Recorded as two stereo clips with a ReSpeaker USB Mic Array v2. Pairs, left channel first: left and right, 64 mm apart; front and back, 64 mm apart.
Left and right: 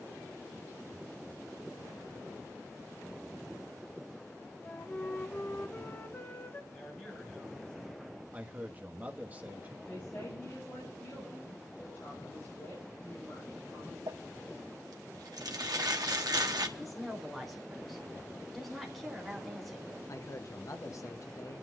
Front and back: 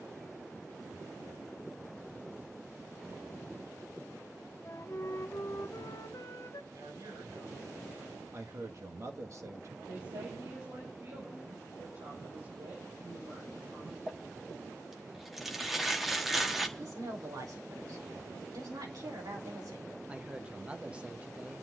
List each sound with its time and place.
4.6 s a flute: 30° left, 0.8 m
6.7 s a man speaking: 165° left, 7 m
8.3 s a man speaking: 150° right, 1.4 m
9.9 s a woman speaking: 145° left, 6 m
14.1 s crumpling: 95° right, 1.2 m
16.8 s a woman speaking: straight behind, 3.5 m
20.1 s a man speaking: 110° left, 0.9 m